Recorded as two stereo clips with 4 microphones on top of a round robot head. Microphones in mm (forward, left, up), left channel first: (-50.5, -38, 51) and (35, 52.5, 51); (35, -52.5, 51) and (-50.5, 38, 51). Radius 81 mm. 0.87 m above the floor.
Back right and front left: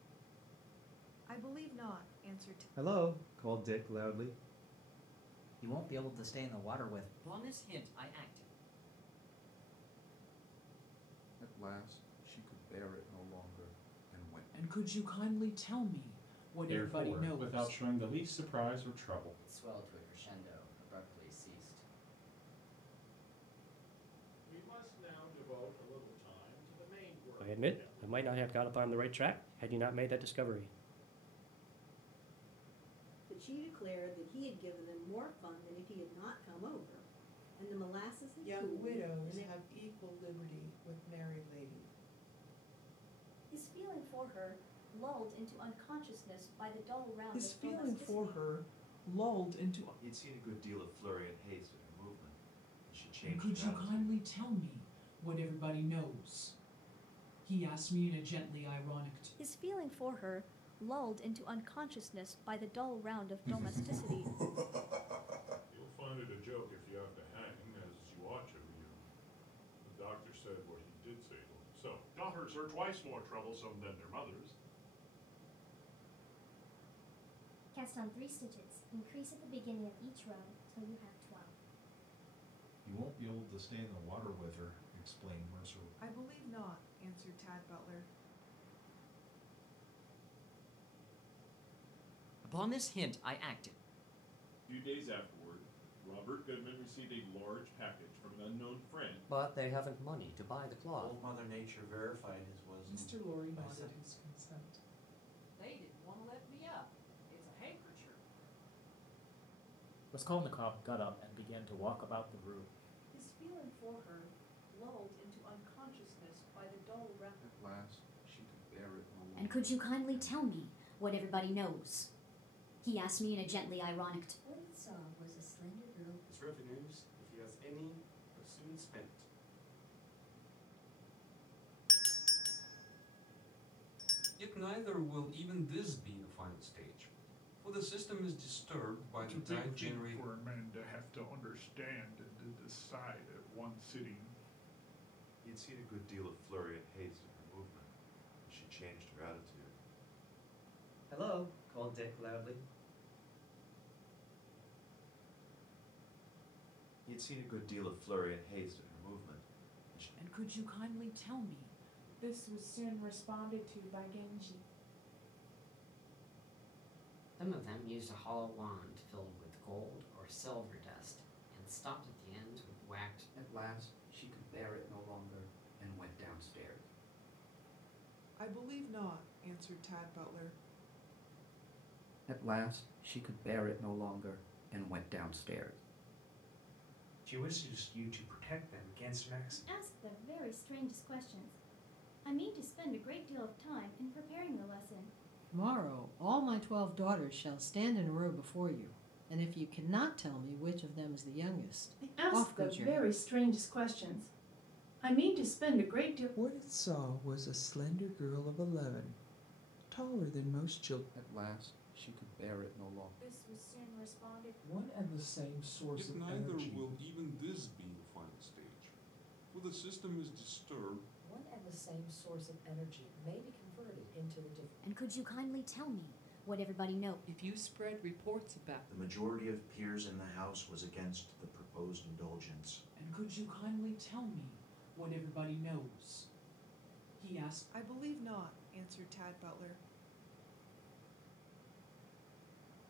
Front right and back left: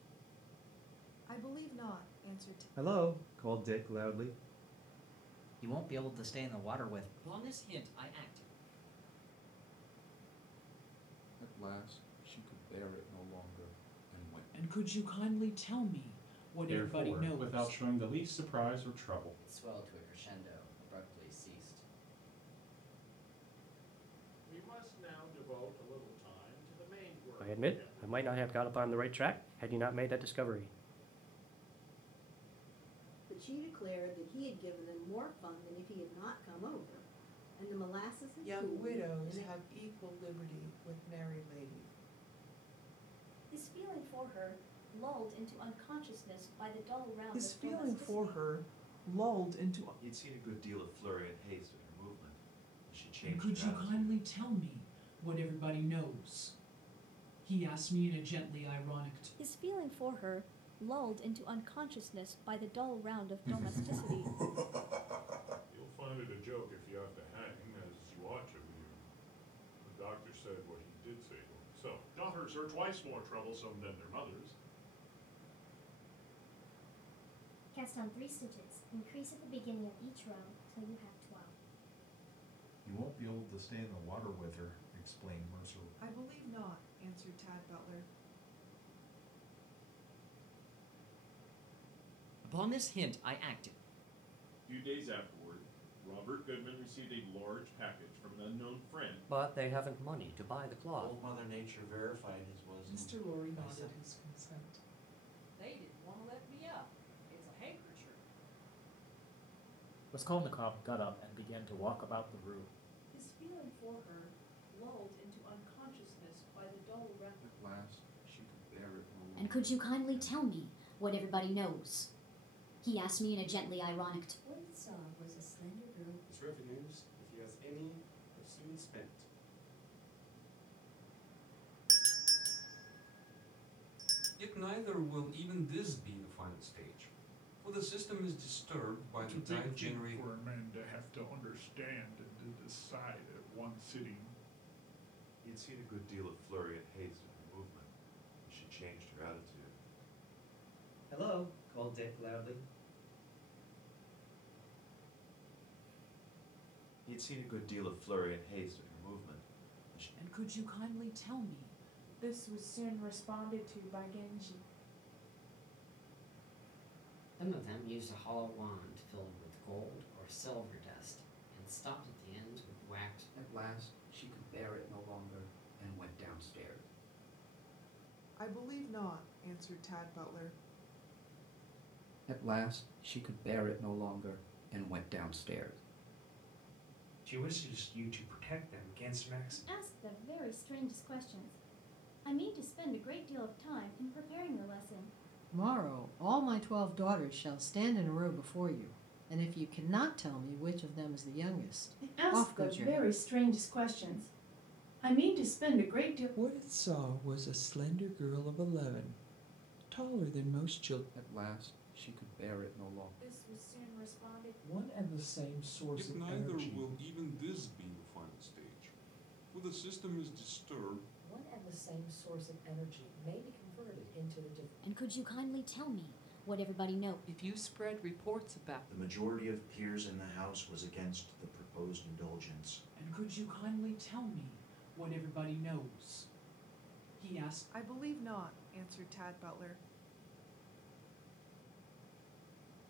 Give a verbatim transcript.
I believe not, answered Tim. Hello, called Dick loudly. You won't be able to stay in the water with... Upon this hint, I acted. At last, she could bear it no longer, and went. And could you kindly tell me what Therefore, everybody knows? Without showing the least surprise or trouble. It swelled to a crescendo, abruptly ceased. We must now devote a little time to the main work. I admit, I might not have got upon the right track had you not made that discovery. But she declared that he had given them more fun than if he had not come over, and the molasses had Young cooled, widows have equal liberty with married ladies. His feeling for her lulled into unconsciousness by the dull round His of feeling for her lulled into... He'd seen a good deal of flurry and haste in her movement, and she changed and could you attitude. Kindly tell me what everybody knows? He asked me in a gently ironic tone. His feeling for her lulled into unconsciousness by the dull round of domesticity. You'll find it a joke if you have to hang, as you ought to, you. The doctor said what he did say to him. So, daughters are twice more troublesome than their mothers. Cast on three stitches. Increase at the beginning of each row till you have twelve. You won't be able to stay in the water with her, explained Mercer. I believe not, answered Tad Butler. Upon this hint, I acted. A few days afterward, Robert Goodman received a large package from an unknown friend. But they haven't money to buy the cloth. Old Mother Nature verified his wisdom. Mister Lorry nodded his consent. They didn't want to let me up. It's a handkerchief. Raskolnikov got up and began to walk about the room. His feeling for her lulled into unconsciousness by the dull round. At last, she could bear it no longer. And could you kindly tell me what everybody knows? He asked me in a gently ironic tone. What he saw was a slender girl. His revenues, if he has any, are soon spent. Yet neither will even this be the final stage, for the system is disturbed by the time generated. For men to have to understand and to decide at one sitting. He'd seen a good deal of flurry and haste in her movement, and she changed her attitude. Hello, called Dick loudly. He'd seen a good deal of flurry and haste in her movement. And, she and could you kindly tell me? This was soon responded to by Genji. Some of them used a hollow wand filled with gold or silver dust, and stopped at the ends with wax. At last, she could bear it no longer, and went downstairs. I believe not, answered Tad Butler. At last, she could bear it no longer, and went downstairs. She wishes you to protect them against Max. Ask the very strangest questions. I mean to spend a great deal of time in preparing the lesson. Tomorrow, all my twelve daughters shall stand in a row before you, and if you cannot tell me which of them is the youngest, ask the very strangest questions. I mean to spend a great deal... What it saw was a slender girl of eleven, taller than most children. At last, she could bear it no longer. This was soon responded. One and the same source of energy. Neither will even this be the final stage, for the system is disturbed. One and the same source of energy may be converted into the different. And could you kindly tell me what everybody knows? If you spread reports about... The majority of peers in the House was against the proposed indulgence. And could you kindly tell me what everybody knows? He asked. I believe not, answered Tad Butler.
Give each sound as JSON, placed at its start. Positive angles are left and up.
{"t": 1.3, "sound": "a woman speaking", "azimuth_deg": -30, "distance_m": 0.8}
{"t": 2.8, "sound": "a man speaking", "azimuth_deg": 85, "distance_m": 0.6}
{"t": 5.6, "sound": "a man speaking", "azimuth_deg": -125, "distance_m": 1.0}
{"t": 7.2, "sound": "a man speaking", "azimuth_deg": 120, "distance_m": 1.5}
{"t": 11.4, "sound": "a man speaking", "azimuth_deg": -75, "distance_m": 0.8}
{"t": 14.5, "sound": "a woman speaking", "azimuth_deg": -75, "distance_m": 0.9}
{"t": 16.7, "sound": "a man speaking", "azimuth_deg": 90, "distance_m": 2.0}
{"t": 19.4, "sound": "a man speaking", "azimuth_deg": 110, "distance_m": 3.0}
{"t": 24.5, "sound": "a man speaking", "azimuth_deg": -120, "distance_m": 1.5}
{"t": 27.4, "sound": "a man speaking", "azimuth_deg": 55, "distance_m": 0.5}
{"t": 33.3, "sound": "a woman speaking", "azimuth_deg": -100, "distance_m": 1.7}
{"t": 38.4, "sound": "a woman speaking", "azimuth_deg": -135, "distance_m": 1.6}
{"t": 43.5, "sound": "a woman speaking", "azimuth_deg": 110, "distance_m": 2.5}
{"t": 47.3, "sound": "a woman speaking", "azimuth_deg": -165, "distance_m": 1.1}
{"t": 50.0, "sound": "a man speaking", "azimuth_deg": 100, "distance_m": 2.5}
{"t": 53.2, "sound": "a woman speaking", "azimuth_deg": 105, "distance_m": 3.0}
{"t": 59.4, "sound": "a woman speaking", "azimuth_deg": 135, "distance_m": 0.5}
{"t": 63.5, "sound": "laughter", "azimuth_deg": 90, "distance_m": 1.3}
{"t": 65.7, "sound": "a man speaking", "azimuth_deg": -175, "distance_m": 1.6}
{"t": 72.2, "sound": "a man speaking", "azimuth_deg": 125, "distance_m": 3.5}
{"t": 77.7, "sound": "a woman speaking", "azimuth_deg": -20, "distance_m": 1.1}
{"t": 82.8, "sound": "a man speaking", "azimuth_deg": 15, "distance_m": 1.2}
{"t": 86.0, "sound": "a woman speaking", "azimuth_deg": 150, "distance_m": 0.9}
{"t": 92.4, "sound": "a man speaking", "azimuth_deg": 140, "distance_m": 0.7}
{"t": 94.7, "sound": "a man speaking", "azimuth_deg": 170, "distance_m": 1.3}
{"t": 99.3, "sound": "a man speaking", "azimuth_deg": -165, "distance_m": 0.8}
{"t": 101.0, "sound": "a man speaking", "azimuth_deg": 110, "distance_m": 3.0}
{"t": 102.9, "sound": "a woman speaking", "azimuth_deg": 100, "distance_m": 2.0}
{"t": 105.6, "sound": "a woman speaking", "azimuth_deg": 170, "distance_m": 1.3}
{"t": 110.1, "sound": "a man speaking", "azimuth_deg": -90, "distance_m": 0.8}
{"t": 113.1, "sound": "a woman speaking", "azimuth_deg": -55, "distance_m": 1.8}
{"t": 117.4, "sound": "a man speaking", "azimuth_deg": 130, "distance_m": 3.0}
{"t": 119.4, "sound": "a woman speaking", "azimuth_deg": -80, "distance_m": 1.0}
{"t": 124.4, "sound": "a woman speaking", "azimuth_deg": 130, "distance_m": 3.5}
{"t": 126.3, "sound": "a man speaking", "azimuth_deg": -50, "distance_m": 2.0}
{"t": 131.9, "sound": "a doorbell", "azimuth_deg": 150, "distance_m": 0.9}
{"t": 134.4, "sound": "a man speaking", "azimuth_deg": 130, "distance_m": 3.5}
{"t": 139.2, "sound": "a man speaking", "azimuth_deg": 145, "distance_m": 1.3}
{"t": 145.4, "sound": "a man speaking", "azimuth_deg": 135, "distance_m": 2.0}
{"t": 151.1, "sound": "a man speaking", "azimuth_deg": -50, "distance_m": 1.6}
{"t": 157.1, "sound": "a man speaking", "azimuth_deg": -85, "distance_m": 1.2}
{"t": 160.2, "sound": "a woman speaking", "azimuth_deg": 110, "distance_m": 0.8}
{"t": 162.2, "sound": "a woman speaking", "azimuth_deg": 70, "distance_m": 1.1}
{"t": 167.4, "sound": "a man speaking", "azimuth_deg": -50, "distance_m": 2.0}
{"t": 173.3, "sound": "a man speaking", "azimuth_deg": 120, "distance_m": 2.0}
{"t": 178.4, "sound": "a woman speaking", "azimuth_deg": 10, "distance_m": 0.7}
{"t": 182.3, "sound": "a man speaking", "azimuth_deg": 115, "distance_m": 0.8}
{"t": 187.3, "sound": "a man speaking", "azimuth_deg": 110, "distance_m": 3.0}
{"t": 189.5, "sound": "a woman speaking", "azimuth_deg": -95, "distance_m": 1.2}
{"t": 195.5, "sound": "a woman speaking", "azimuth_deg": 85, "distance_m": 0.7}
{"t": 202.0, "sound": "a woman speaking", "azimuth_deg": 135, "distance_m": 2.5}
{"t": 206.4, "sound": "a woman speaking", "azimuth_deg": 170, "distance_m": 0.7}
{"t": 211.2, "sound": "a man speaking", "azimuth_deg": 95, "distance_m": 0.7}
{"t": 213.2, "sound": "a woman speaking", "azimuth_deg": 135, "distance_m": 3.0}
{"t": 214.6, "sound": "a woman speaking", "azimuth_deg": -85, "distance_m": 1.8}
{"t": 215.9, "sound": "a man speaking", "azimuth_deg": 95, "distance_m": 1.0}
{"t": 221.2, "sound": "a woman speaking", "azimuth_deg": 140, "distance_m": 2.5}
{"t": 224.8, "sound": "a woman speaking", "azimuth_deg": -75, "distance_m": 0.6}
{"t": 227.3, "sound": "a woman speaking", "azimuth_deg": 40, "distance_m": 0.6}
{"t": 228.9, "sound": "a man speaking", "azimuth_deg": 115, "distance_m": 2.5}
{"t": 233.0, "sound": "a woman speaking", "azimuth_deg": 100, "distance_m": 1.2}
{"t": 237.7, "sound": "a woman speaking", "azimuth_deg": 55, "distance_m": 0.6}